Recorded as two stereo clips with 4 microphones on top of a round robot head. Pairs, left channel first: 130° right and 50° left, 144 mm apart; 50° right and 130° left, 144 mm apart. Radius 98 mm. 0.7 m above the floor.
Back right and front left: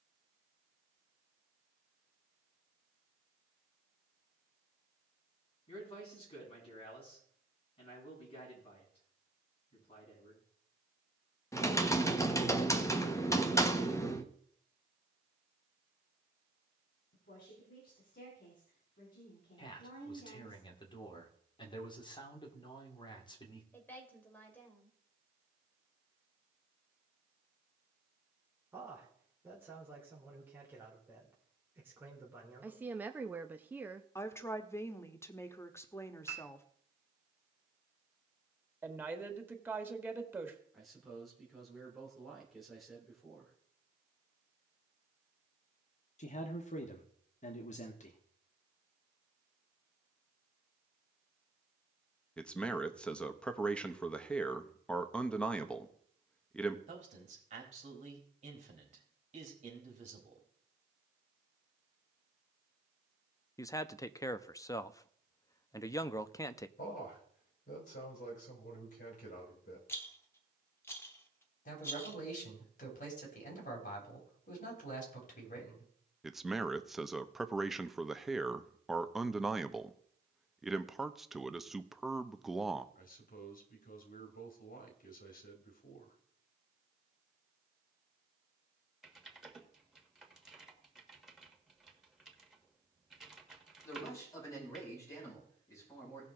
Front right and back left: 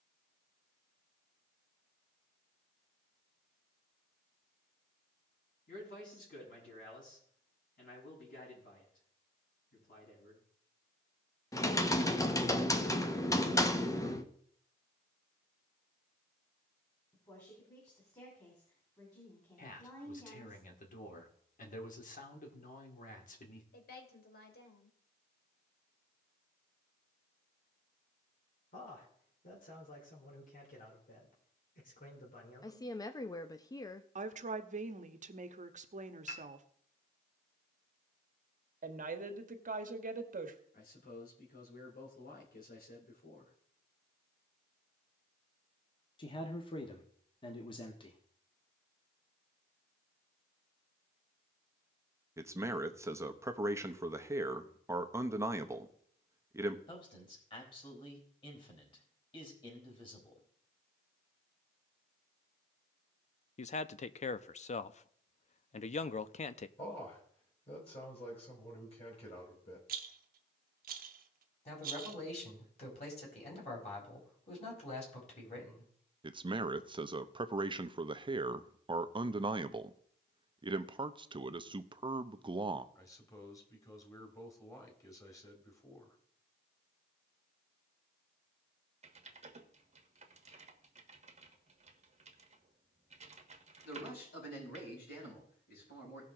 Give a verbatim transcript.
"Your advice is good, my dear Alice, and I will be guided by it," replied Edward. Before she could reach the staircase, Virginia came Cat flying was down tearing at the door, and there was a sound of gnawing rats beneath. They begged him to lie down. "Ah, that sounds like someone who can't get out of bed," exclaimed the Bunyip. "I see him everywhere but here." "I've tried vainly to make her explain herself." "And neither did the Kaiser get a tush." "I suppose because we are both alike, as I said before." She had her freedom, and it was empty. Its merits as a preparation for the hair are undeniable. It im- substance absolutely infinite is indivisible. She's had to take care of herself, and a young girl can't take. Ah, that sounds like someone who can't get out of bed. Now the Revelation, though placed at the end of our Bible, was not the last book to be written. Its merits as a preparation for the hair are undeniable. It imparts to it a superb gloss. I suppose because we're both alike, as I said before. The rush of an enraged animal is far more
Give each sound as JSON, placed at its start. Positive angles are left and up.
{"t": 5.7, "sound": "a man speaking", "azimuth_deg": -80, "distance_m": 7.0}
{"t": 11.5, "sound": "typing on a keyboard", "azimuth_deg": -90, "distance_m": 1.2}
{"t": 17.1, "sound": "a woman speaking", "azimuth_deg": -115, "distance_m": 3.5}
{"t": 19.6, "sound": "a man speaking", "azimuth_deg": -75, "distance_m": 2.0}
{"t": 23.7, "sound": "a woman speaking", "azimuth_deg": -55, "distance_m": 2.5}
{"t": 28.7, "sound": "a man speaking", "azimuth_deg": -25, "distance_m": 3.0}
{"t": 32.6, "sound": "a woman speaking", "azimuth_deg": -15, "distance_m": 0.7}
{"t": 34.1, "sound": "a woman speaking", "azimuth_deg": 160, "distance_m": 1.0}
{"t": 36.3, "sound": "a piano", "azimuth_deg": -20, "distance_m": 2.0}
{"t": 38.8, "sound": "a woman speaking", "azimuth_deg": 125, "distance_m": 1.5}
{"t": 40.7, "sound": "a man speaking", "azimuth_deg": -40, "distance_m": 2.5}
{"t": 46.2, "sound": "a man speaking", "azimuth_deg": -100, "distance_m": 1.2}
{"t": 52.4, "sound": "a man speaking", "azimuth_deg": 160, "distance_m": 1.0}
{"t": 56.9, "sound": "a man speaking", "azimuth_deg": 5, "distance_m": 4.0}
{"t": 63.6, "sound": "a man speaking", "azimuth_deg": -70, "distance_m": 0.6}
{"t": 66.8, "sound": "a man speaking", "azimuth_deg": -100, "distance_m": 5.0}
{"t": 69.9, "sound": "a rattle", "azimuth_deg": 155, "distance_m": 0.9}
{"t": 71.7, "sound": "a man speaking", "azimuth_deg": -95, "distance_m": 4.0}
{"t": 76.2, "sound": "a man speaking", "azimuth_deg": 135, "distance_m": 0.8}
{"t": 83.0, "sound": "a man speaking", "azimuth_deg": -120, "distance_m": 2.5}
{"t": 89.0, "sound": "typing on a keyboard", "azimuth_deg": 135, "distance_m": 1.5}
{"t": 93.8, "sound": "a man speaking", "azimuth_deg": -65, "distance_m": 6.5}